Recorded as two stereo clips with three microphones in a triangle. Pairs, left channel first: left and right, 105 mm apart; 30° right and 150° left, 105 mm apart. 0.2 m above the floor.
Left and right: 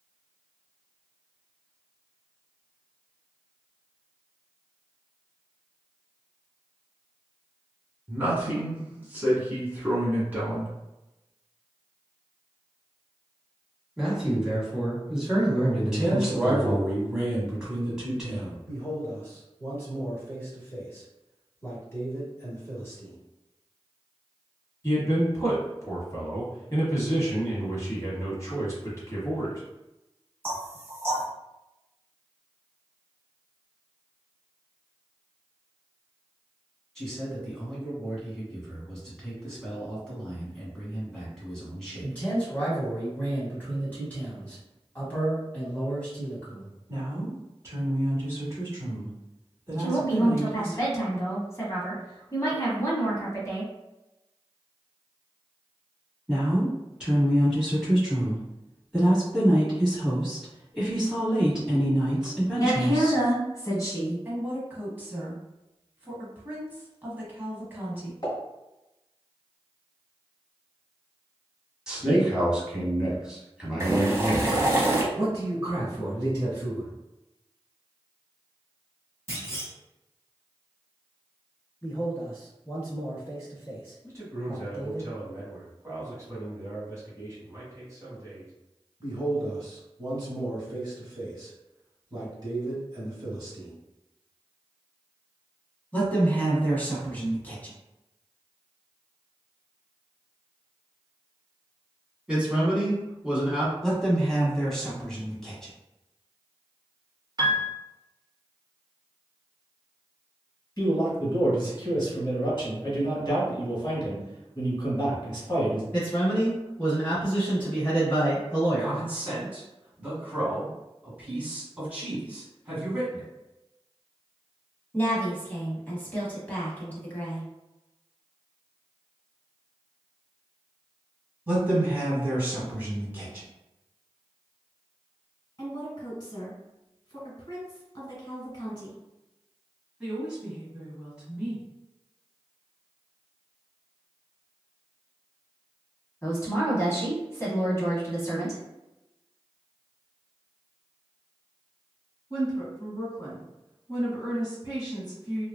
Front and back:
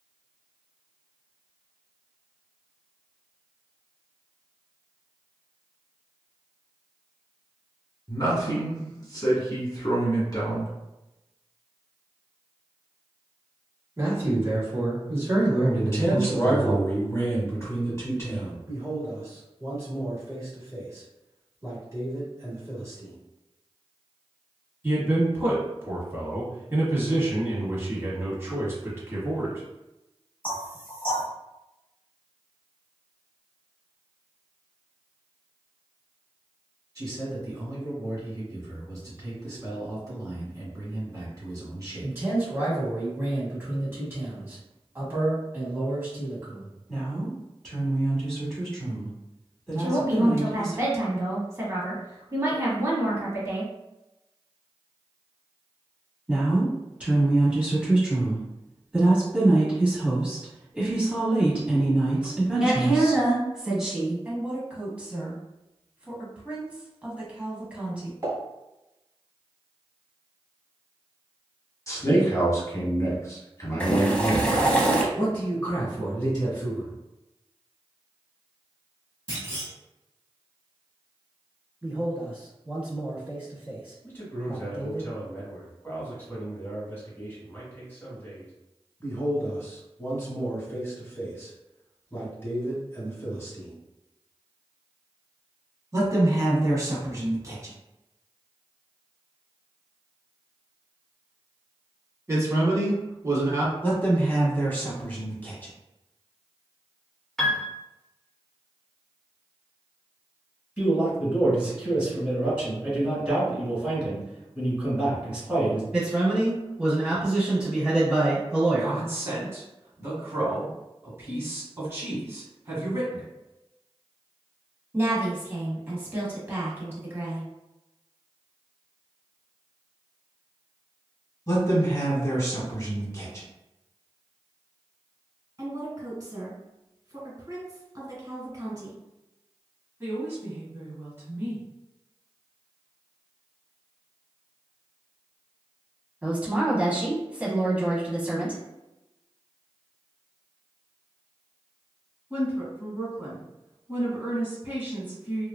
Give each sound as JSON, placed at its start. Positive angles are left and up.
{"t": 8.1, "sound": "a man speaking", "azimuth_deg": -25, "distance_m": 1.4}
{"t": 14.0, "sound": "a man speaking", "azimuth_deg": -170, "distance_m": 1.5}
{"t": 15.8, "sound": "a man speaking", "azimuth_deg": -10, "distance_m": 1.7}
{"t": 18.7, "sound": "a man speaking", "azimuth_deg": 135, "distance_m": 1.5}
{"t": 24.8, "sound": "a man speaking", "azimuth_deg": 110, "distance_m": 1.1}
{"t": 30.4, "sound": "knocking", "azimuth_deg": -80, "distance_m": 1.4}
{"t": 37.0, "sound": "a man speaking", "azimuth_deg": 175, "distance_m": 1.9}
{"t": 42.0, "sound": "a man speaking", "azimuth_deg": 135, "distance_m": 1.7}
{"t": 46.9, "sound": "a woman speaking", "azimuth_deg": -110, "distance_m": 1.6}
{"t": 49.8, "sound": "a woman speaking", "azimuth_deg": 115, "distance_m": 1.1}
{"t": 56.3, "sound": "a woman speaking", "azimuth_deg": -155, "distance_m": 1.6}
{"t": 62.6, "sound": "a woman speaking", "azimuth_deg": 70, "distance_m": 1.2}
{"t": 64.2, "sound": "a woman speaking", "azimuth_deg": -145, "distance_m": 1.2}
{"t": 68.2, "sound": "a pop", "azimuth_deg": 105, "distance_m": 2.0}
{"t": 71.9, "sound": "a man speaking", "azimuth_deg": -15, "distance_m": 1.1}
{"t": 73.8, "sound": "boiling", "azimuth_deg": -90, "distance_m": 0.7}
{"t": 75.1, "sound": "a man speaking", "azimuth_deg": -75, "distance_m": 1.6}
{"t": 79.3, "sound": "a clunk", "azimuth_deg": 140, "distance_m": 1.6}
{"t": 81.8, "sound": "a man speaking", "azimuth_deg": 95, "distance_m": 1.1}
{"t": 84.0, "sound": "a man speaking", "azimuth_deg": -75, "distance_m": 1.5}
{"t": 89.0, "sound": "a man speaking", "azimuth_deg": -80, "distance_m": 1.3}
{"t": 95.9, "sound": "a man speaking", "azimuth_deg": 150, "distance_m": 1.1}
{"t": 102.3, "sound": "a man speaking", "azimuth_deg": -165, "distance_m": 1.3}
{"t": 103.8, "sound": "a man speaking", "azimuth_deg": 10, "distance_m": 1.1}
{"t": 107.4, "sound": "a piano", "azimuth_deg": -115, "distance_m": 0.8}
{"t": 110.8, "sound": "a man speaking", "azimuth_deg": 90, "distance_m": 1.4}
{"t": 115.9, "sound": "a man speaking", "azimuth_deg": 95, "distance_m": 1.3}
{"t": 118.8, "sound": "a man speaking", "azimuth_deg": -160, "distance_m": 1.8}
{"t": 124.9, "sound": "a woman speaking", "azimuth_deg": 130, "distance_m": 1.1}
{"t": 131.5, "sound": "a man speaking", "azimuth_deg": -35, "distance_m": 1.3}
{"t": 135.6, "sound": "a woman speaking", "azimuth_deg": 115, "distance_m": 1.7}
{"t": 140.0, "sound": "a woman speaking", "azimuth_deg": -160, "distance_m": 1.3}
{"t": 146.2, "sound": "a woman speaking", "azimuth_deg": 90, "distance_m": 1.1}
{"t": 152.3, "sound": "a woman speaking", "azimuth_deg": 90, "distance_m": 1.7}